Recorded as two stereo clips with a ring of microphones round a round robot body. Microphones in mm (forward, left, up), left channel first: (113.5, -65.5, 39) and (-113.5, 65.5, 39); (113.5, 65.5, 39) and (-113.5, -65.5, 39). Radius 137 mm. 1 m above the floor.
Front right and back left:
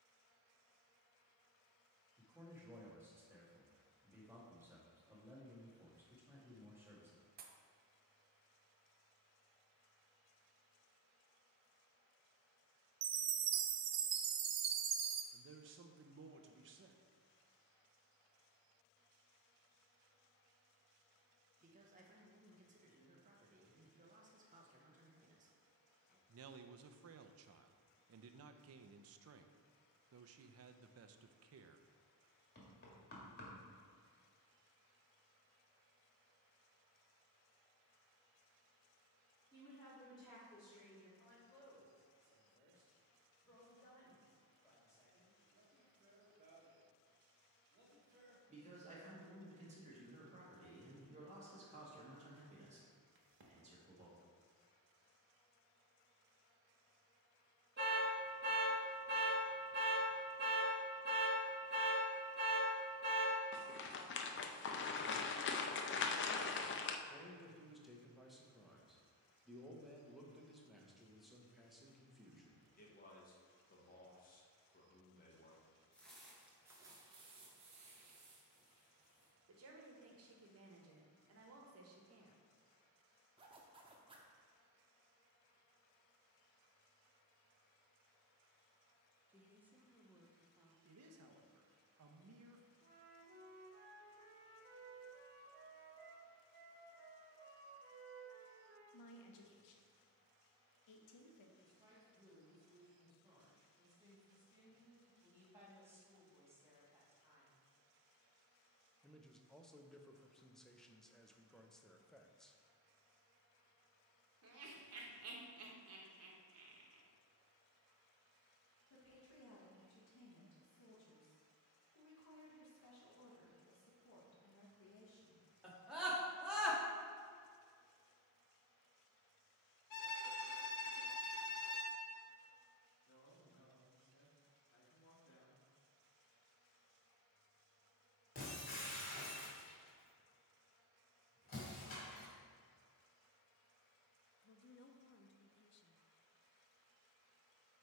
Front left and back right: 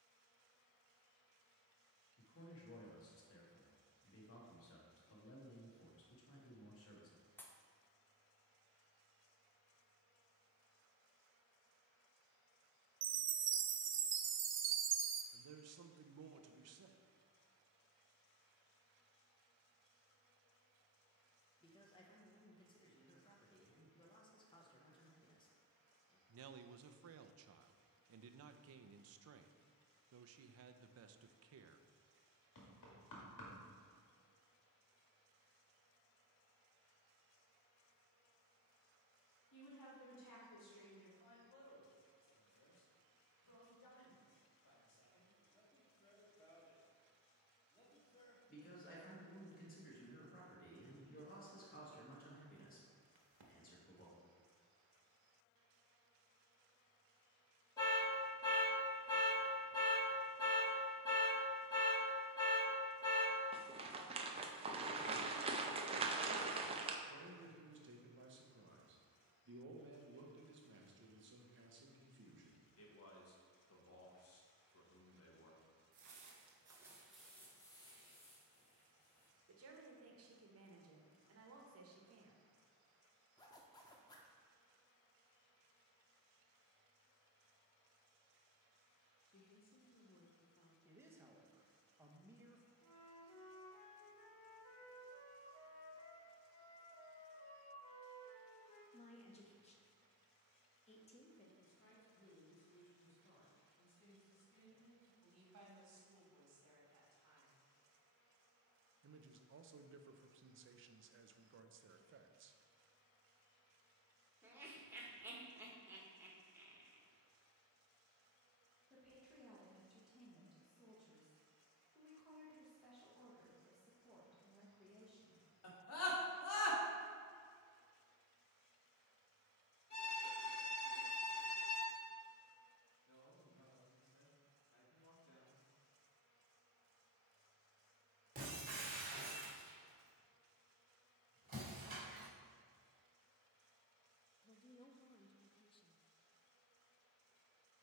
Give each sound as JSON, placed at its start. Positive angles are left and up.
{"t": 2.2, "sound": "a man speaking", "azimuth_deg": 70, "distance_m": 1.5}
{"t": 7.4, "sound": "a pop", "azimuth_deg": 110, "distance_m": 0.7}
{"t": 13.0, "sound": "a chime", "azimuth_deg": 160, "distance_m": 0.6}
{"t": 15.3, "sound": "a man speaking", "azimuth_deg": -170, "distance_m": 0.5}
{"t": 21.6, "sound": "a man speaking", "azimuth_deg": 95, "distance_m": 1.1}
{"t": 26.3, "sound": "a man speaking", "azimuth_deg": 180, "distance_m": 0.5}
{"t": 32.5, "sound": "knocking", "azimuth_deg": 25, "distance_m": 1.7}
{"t": 39.5, "sound": "a woman speaking", "azimuth_deg": 45, "distance_m": 2.0}
{"t": 41.2, "sound": "a man speaking", "azimuth_deg": 50, "distance_m": 2.5}
{"t": 45.4, "sound": "a man speaking", "azimuth_deg": 105, "distance_m": 1.8}
{"t": 48.5, "sound": "a man speaking", "azimuth_deg": 85, "distance_m": 2.0}
{"t": 53.1, "sound": "a crack", "azimuth_deg": -175, "distance_m": 0.9}
{"t": 57.8, "sound": "an alarm", "azimuth_deg": 105, "distance_m": 1.9}
{"t": 63.5, "sound": "a rattle", "azimuth_deg": -80, "distance_m": 0.5}
{"t": 67.1, "sound": "a man speaking", "azimuth_deg": -120, "distance_m": 1.1}
{"t": 72.8, "sound": "a man speaking", "azimuth_deg": 20, "distance_m": 1.3}
{"t": 75.9, "sound": "footsteps", "azimuth_deg": -115, "distance_m": 1.1}
{"t": 79.5, "sound": "a woman speaking", "azimuth_deg": 180, "distance_m": 1.2}
{"t": 83.4, "sound": "a zipper", "azimuth_deg": 95, "distance_m": 0.5}
{"t": 89.3, "sound": "a woman speaking", "azimuth_deg": 70, "distance_m": 0.9}
{"t": 90.8, "sound": "a man speaking", "azimuth_deg": 130, "distance_m": 0.8}
{"t": 92.8, "sound": "a flute", "azimuth_deg": 95, "distance_m": 2.0}
{"t": 98.9, "sound": "a woman speaking", "azimuth_deg": -35, "distance_m": 1.0}
{"t": 101.6, "sound": "a woman speaking", "azimuth_deg": 75, "distance_m": 2.0}
{"t": 105.2, "sound": "a woman speaking", "azimuth_deg": -130, "distance_m": 2.0}
{"t": 109.0, "sound": "a man speaking", "azimuth_deg": -120, "distance_m": 0.6}
{"t": 114.4, "sound": "laughter", "azimuth_deg": 130, "distance_m": 1.5}
{"t": 118.9, "sound": "a woman speaking", "azimuth_deg": -65, "distance_m": 1.5}
{"t": 125.6, "sound": "a scream", "azimuth_deg": 65, "distance_m": 1.6}
{"t": 129.9, "sound": "a violin", "azimuth_deg": -40, "distance_m": 1.7}
{"t": 133.1, "sound": "a man speaking", "azimuth_deg": 10, "distance_m": 1.4}
{"t": 138.3, "sound": "breaking glass", "azimuth_deg": -90, "distance_m": 2.0}
{"t": 144.4, "sound": "a woman speaking", "azimuth_deg": -30, "distance_m": 0.6}